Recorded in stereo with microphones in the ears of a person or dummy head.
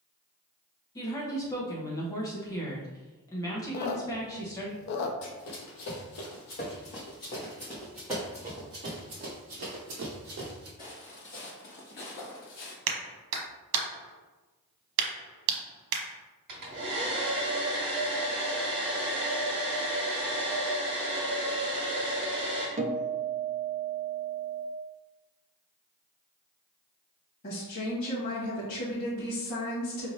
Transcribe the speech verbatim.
He had hardly spoken when the horse appeared, and mounting on its back, she started. A stranger might have attributed these signs to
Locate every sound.
0.9 s a woman speaking: 15° left (ahead or behind), 1.0 m
3.7 s a squeak: 60° left (ahead or behind), 0.7 m
5.2 s running footsteps: 50° left (ahead or behind), 1.7 m; by 10.7 s 50° right (ahead or behind), 2.0 m
10.8 s footsteps: 20° left (ahead or behind), 1.3 m; by 12.8 s 50° left (ahead or behind), 1.6 m
12.9 s a clap: 65° right (ahead or behind), 1.0 m
16.5 s a hair dryer: 50° right (ahead or behind), 1.7 m
22.8 s a guitar: 30° right (ahead or behind), 1.0 m
27.4 s a woman speaking: 40° left (ahead or behind), 1.2 m